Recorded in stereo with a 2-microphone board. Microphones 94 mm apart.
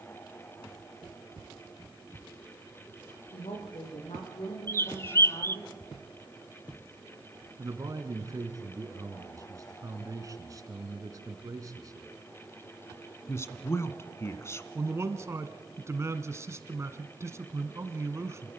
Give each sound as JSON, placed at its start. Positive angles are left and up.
{"t": 3.3, "sound": "a woman speaking", "side_deg": 80, "distance_m": 6.5}
{"t": 4.7, "sound": "a bird", "side_deg": 30, "distance_m": 0.6}
{"t": 7.6, "sound": "a man speaking", "side_deg": -40, "distance_m": 2.0}
{"t": 13.3, "sound": "a man speaking", "side_deg": 30, "distance_m": 1.3}
{"t": 14.8, "sound": "a man speaking", "side_deg": -30, "distance_m": 1.4}